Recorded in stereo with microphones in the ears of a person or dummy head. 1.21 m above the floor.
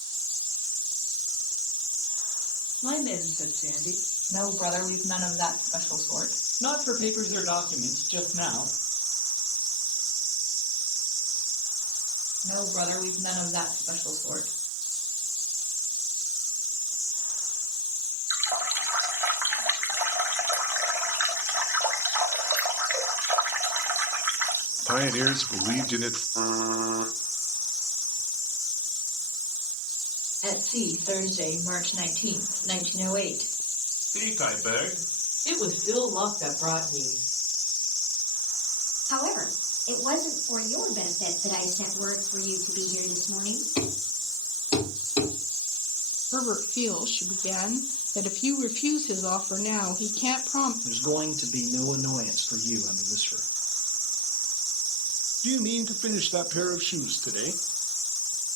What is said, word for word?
My men, said Sandy. No, brother, we've none of that special sort. Not for papers or documents, just now. No, brother, we've none of that special sort. Pioneers believed in it. At sea, Thursday, March nineteenth, nineteen oh eight. Speak, I beg. It was still luck that brought me. However, it wasn't for your benefit that I sent word for you to be here this morning. Herbert feels, she began, that if you refuse his offer now, he can't promise. There's going to be no annoyance for you under this roof. Do you mean to finish that pair of shoes today?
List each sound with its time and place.
2.8 s a woman speaking: 30° left (ahead or behind), 2.0 m
4.3 s a woman speaking: 20° left (ahead or behind), 5.5 m
6.6 s a man speaking: 55° left (ahead or behind), 1.8 m
12.4 s a woman speaking: 45° right (ahead or behind), 1.8 m
18.3 s a running tap: 10° right (ahead or behind), 0.5 m
24.9 s a man speaking: centre (ahead or behind), 0.5 m
26.4 s typing on a keyboard: 40° right (ahead or behind), 0.8 m
30.4 s a woman speaking: 10° left (ahead or behind), 4 m
34.1 s a man speaking: 60° left (ahead or behind), 2.5 m
35.5 s a woman speaking: centre (ahead or behind), 4.5 m
39.1 s a woman speaking: 30° left (ahead or behind), 4.5 m
43.8 s a thud: 30° left (ahead or behind), 3 m
46.3 s a woman speaking: 30° left (ahead or behind), 0.7 m
50.8 s a man speaking: 30° right (ahead or behind), 0.6 m
55.4 s a man speaking: 75° right (ahead or behind), 0.5 m